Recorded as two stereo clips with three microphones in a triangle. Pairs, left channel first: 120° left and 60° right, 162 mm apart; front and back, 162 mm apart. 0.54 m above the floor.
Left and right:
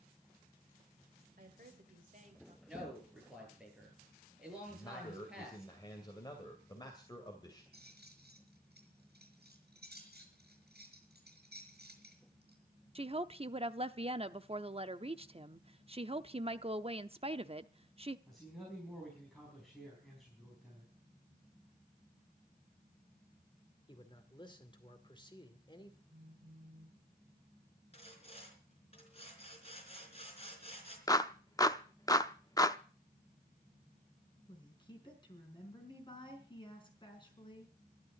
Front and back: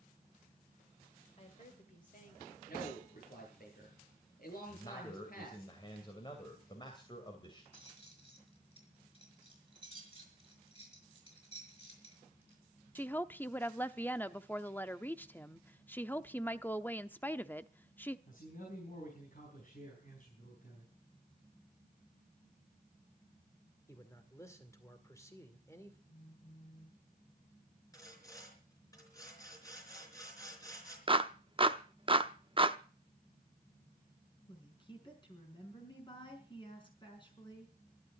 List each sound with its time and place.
1.4 s a woman speaking: 50° right, 1.8 m; by 2.6 s 20° right, 2.5 m
2.7 s a man speaking: 25° left, 9 m
4.7 s a man speaking: 60° left, 2.5 m
7.7 s keys jangling: 55° right, 5 m
12.9 s a woman speaking: 70° right, 0.7 m
18.3 s a man speaking: 30° left, 5 m
23.9 s a man speaking: 65° left, 2 m
26.1 s a phone buzzing: 30° right, 3.5 m
27.9 s sawing: 70° left, 4.5 m
31.1 s a clap: 165° left, 0.7 m
34.5 s a woman speaking: 60° left, 4.5 m